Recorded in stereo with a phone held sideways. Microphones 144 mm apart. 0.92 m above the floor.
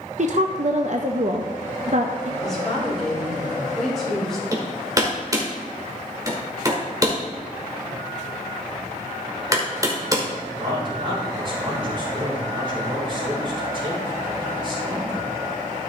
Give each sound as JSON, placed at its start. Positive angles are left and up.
{"t": 0.2, "sound": "a woman speaking", "side_deg": -55, "distance_m": 0.7}
{"t": 2.4, "sound": "a woman speaking", "side_deg": 0, "distance_m": 4.5}
{"t": 4.5, "sound": "hammering", "side_deg": -25, "distance_m": 1.8}
{"t": 10.6, "sound": "a man speaking", "side_deg": -35, "distance_m": 3.5}